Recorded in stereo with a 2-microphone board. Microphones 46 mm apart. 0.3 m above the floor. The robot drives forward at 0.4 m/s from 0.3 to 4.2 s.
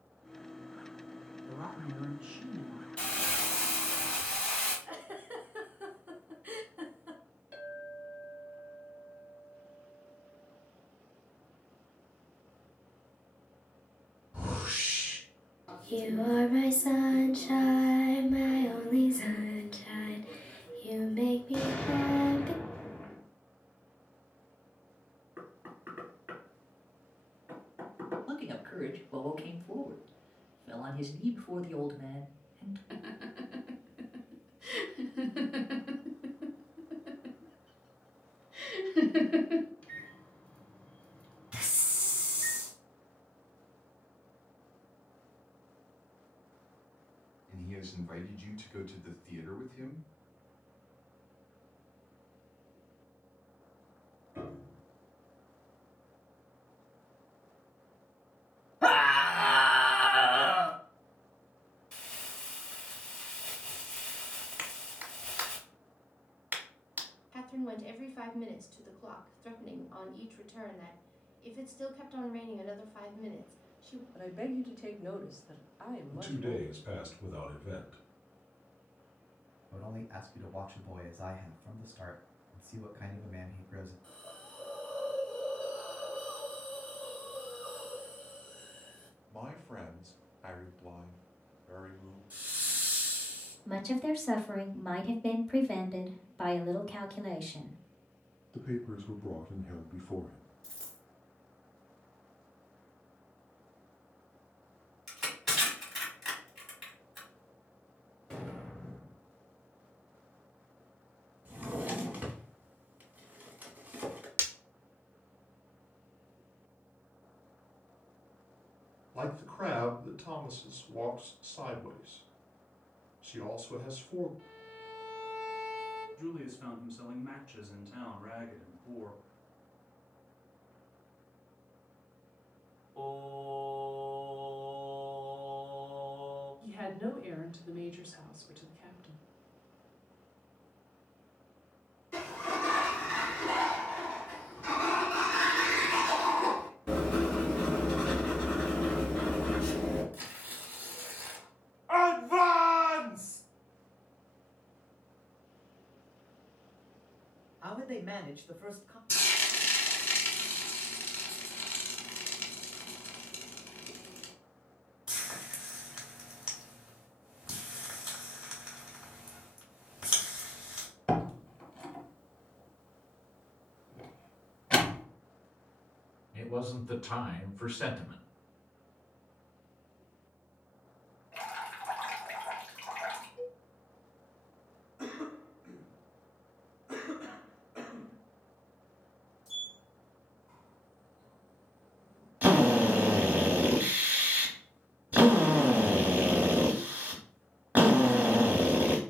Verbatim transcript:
Da war eine Schiene. You are my sunshine, my only sunshine. You make me happy. Plucking up courage, Bobo came forward, fell on his knee before the old man, and And he has invited you to go to the theater with him? Catherine went every five minutes to the clock, threatening on each return that if it still kept on raining another five minutes, she would... But I beg you to take notice that I am much... Two days passed without event. I would only ask you to watch a boy as I have from the start and see what kind of a man he grows into. My friends, I replied, very moved. Much of their suffering might have been prevented by a little calculation. The papers were brought and held before him. Like the crab, the Thomases walks sideways. She also has four. Julius found him selling matches in town, ragged and poor. Oh. He had no errand to the major's house or to the captain. How would they manage the first couple? It wasn't the time for sentiment.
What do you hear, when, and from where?
1.5 s a woman speaking: 15° right (ahead or behind), 0.9 m; by 2.9 s 20° right (ahead or behind), 0.9 m
3.0 s crumpling: 25° left (ahead or behind), 1.3 m; by 4.8 s 20° left (ahead or behind), 1.7 m
4.8 s a giggle: 40° right (ahead or behind), 0.6 m
7.5 s a clink: 25° right (ahead or behind), 1.2 m
14.3 s a whoosh: 25° right (ahead or behind), 1.2 m
15.7 s singing: 25° left (ahead or behind), 0.7 m
21.5 s an explosion: 25° left (ahead or behind), 0.8 m
25.4 s knocking: 55° right (ahead or behind), 1.3 m
28.3 s a man speaking: 10° right (ahead or behind), 1.4 m
32.9 s laughter: 10° right (ahead or behind), 1.0 m
39.8 s a microwave: 30° left (ahead or behind), 0.8 m
41.5 s a hiss: 20° right (ahead or behind), 1.0 m
47.5 s a man speaking: 25° left (ahead or behind), 2 m
54.4 s a piano: 55° right (ahead or behind), 1.5 m
58.8 s a scream: 20° left (ahead or behind), 1.0 m
61.9 s crumpling: 15° left (ahead or behind), 0.9 m
64.6 s a clap: 40° right (ahead or behind), 0.9 m
67.3 s a woman speaking: 15° left (ahead or behind), 1.0 m
74.1 s a woman speaking: 5° left (ahead or behind), 1.4 m
76.1 s a man speaking: 10° right (ahead or behind), 1.5 m
79.7 s a man speaking: 45° right (ahead or behind), 1.7 m
84.0 s a hiss: 20° left (ahead or behind), 1.2 m
89.3 s a man speaking: 5° left (ahead or behind), 1.0 m
92.3 s a hiss: 30° right (ahead or behind), 1.2 m
93.7 s a woman speaking: 10° left (ahead or behind), 0.9 m
98.5 s a man speaking: 15° left (ahead or behind), 1.1 m
100.6 s a dropped coin: 10° left (ahead or behind), 1.3 m
105.1 s crushing: centre (ahead or behind), 1.9 m
108.3 s an explosion: 15° left (ahead or behind), 1.1 m
111.5 s a drawer: 35° right (ahead or behind), 0.9 m
114.4 s breaking glass: 60° right (ahead or behind), 0.6 m
119.1 s a man speaking: 25° right (ahead or behind), 1.5 m
124.4 s a violin: 10° right (ahead or behind), 0.8 m
126.2 s a man speaking: 15° right (ahead or behind), 1.7 m
133.0 s singing: 20° left (ahead or behind), 1.6 m
136.6 s a woman speaking: 20° right (ahead or behind), 1.3 m
142.1 s a sliding door: 30° left (ahead or behind), 2.0 m
146.9 s writing: 15° left (ahead or behind), 1.9 m
150.1 s tearing paper: 40° right (ahead or behind), 0.9 m
151.9 s a shout: 20° right (ahead or behind), 1.7 m
157.6 s a man speaking: 35° right (ahead or behind), 1.0 m
159.1 s frying: 45° left (ahead or behind), 0.9 m
165.1 s frying: 10° right (ahead or behind), 1.4 m
171.1 s a door slam: 20° left (ahead or behind), 1.0 m
176.3 s a man speaking: centre (ahead or behind), 2 m
181.3 s dripping: 30° left (ahead or behind), 1.9 m
183.4 s a cowbell: 25° left (ahead or behind), 0.7 m
185.0 s a cough: 15° right (ahead or behind), 1.5 m
189.4 s a sliding door: 10° right (ahead or behind), 2.5 m
192.4 s a drill: 35° right (ahead or behind), 0.9 m